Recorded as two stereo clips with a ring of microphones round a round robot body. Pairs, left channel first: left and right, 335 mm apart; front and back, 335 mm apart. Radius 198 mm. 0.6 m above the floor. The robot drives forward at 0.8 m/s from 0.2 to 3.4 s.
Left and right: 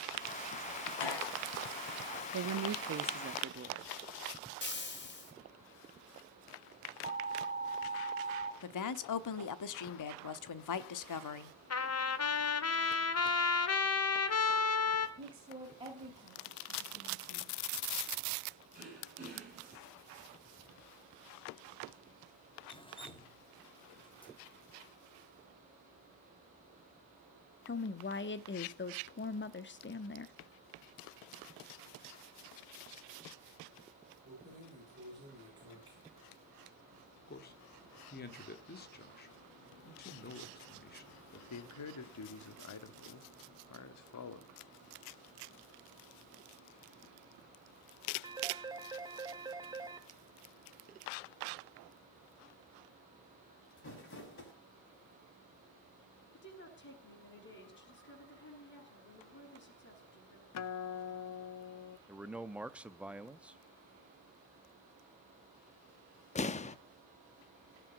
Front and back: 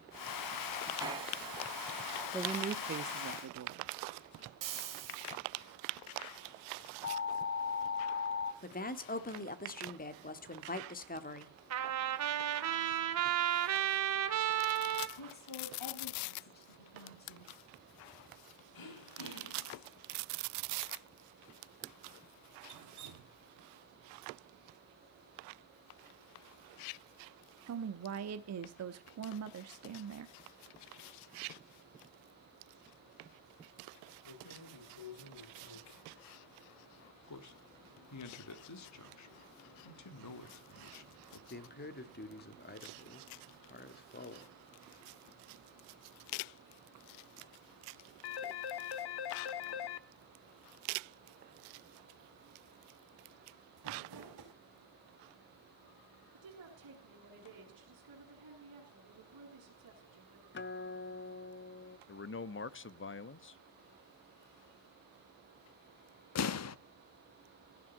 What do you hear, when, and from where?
1.0 s a gunshot: 100° left, 4 m; by 1.3 s 105° left, 4 m
2.3 s a woman speaking: 95° right, 0.8 m; by 3.9 s 145° right, 1.2 m
4.6 s frying: 150° left, 3 m
7.0 s an alarm: 25° right, 2 m
8.6 s a woman speaking: 65° left, 1.3 m
11.7 s a trumpet: 135° left, 1.8 m
15.2 s a woman speaking: 15° right, 4 m
18.7 s throat clearing: 20° right, 9.5 m
22.7 s dripping: 165° left, 2 m
27.7 s a woman speaking: 145° left, 1.0 m
34.3 s keys jangling: 10° right, 7 m
37.3 s a man speaking: 30° left, 1.8 m
41.5 s a man speaking: 60° left, 1.4 m
48.2 s a phone ringing: 10° right, 1.0 m
53.8 s crumpling: 145° left, 6 m
56.3 s a woman speaking: 145° left, 6 m
60.5 s a guitar: 55° left, 0.6 m
62.1 s a man speaking: 5° right, 0.8 m
66.3 s an explosion: 25° left, 0.7 m